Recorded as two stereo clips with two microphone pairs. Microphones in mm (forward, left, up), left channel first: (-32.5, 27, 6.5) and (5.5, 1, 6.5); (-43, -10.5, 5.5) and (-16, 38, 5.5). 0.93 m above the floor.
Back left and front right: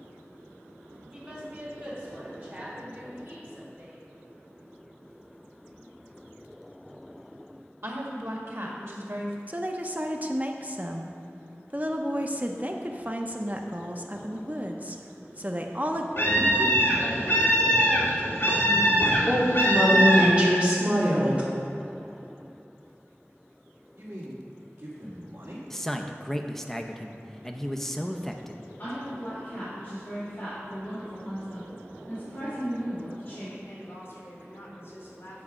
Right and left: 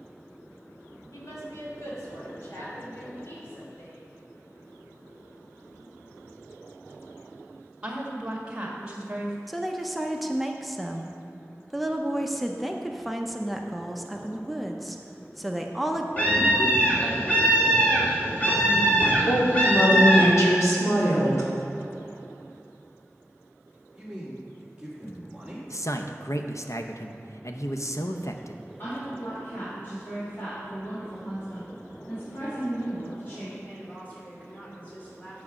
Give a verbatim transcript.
He must be a good sort of chap and do heaps of things. I have a black cat, which is very... So they decided to make some. The little boy said they could find some nutgalls up in the woods. So they all agreed. Old Mother Nature smiled. You mean give him money? The sight greatly staggered him, and he was so affected. I have a black cat, which is very fat, for a wonderful huntsman, and surprisingly nimble, shape and boss could not resist laughter.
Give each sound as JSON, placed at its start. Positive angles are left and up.
{"t": 1.1, "sound": "a woman speaking", "azimuth_deg": -105, "distance_m": 2.0}
{"t": 7.8, "sound": "a woman speaking", "azimuth_deg": -5, "distance_m": 1.6}
{"t": 9.5, "sound": "a woman speaking", "azimuth_deg": -25, "distance_m": 0.7}
{"t": 16.2, "sound": "a scream", "azimuth_deg": 180, "distance_m": 2.0}
{"t": 19.3, "sound": "a woman speaking", "azimuth_deg": -95, "distance_m": 2.0}
{"t": 23.9, "sound": "a man speaking", "azimuth_deg": -20, "distance_m": 1.6}
{"t": 25.7, "sound": "a man speaking", "azimuth_deg": -130, "distance_m": 0.6}
{"t": 28.8, "sound": "a woman speaking", "azimuth_deg": -165, "distance_m": 2.5}
{"t": 33.6, "sound": "a woman speaking", "azimuth_deg": 180, "distance_m": 3.0}